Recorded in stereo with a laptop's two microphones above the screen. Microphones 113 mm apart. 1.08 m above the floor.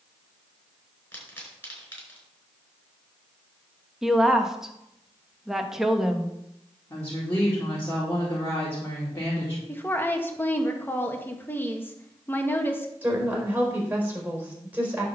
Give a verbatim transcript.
He laughed. That killed him. I was relieved when I saw one of the rides wearing a bandage. Before I explain, recall, if you please, my notice certain unhealthy festivals disact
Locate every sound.
1.1 s a pop: 15° left (ahead or behind), 5 m
4.0 s a woman speaking: 5° right (ahead or behind), 1.4 m
6.9 s a woman speaking: 25° left (ahead or behind), 2.5 m
9.7 s a woman speaking: 20° left (ahead or behind), 1.7 m
13.0 s a woman speaking: 15° right (ahead or behind), 4.5 m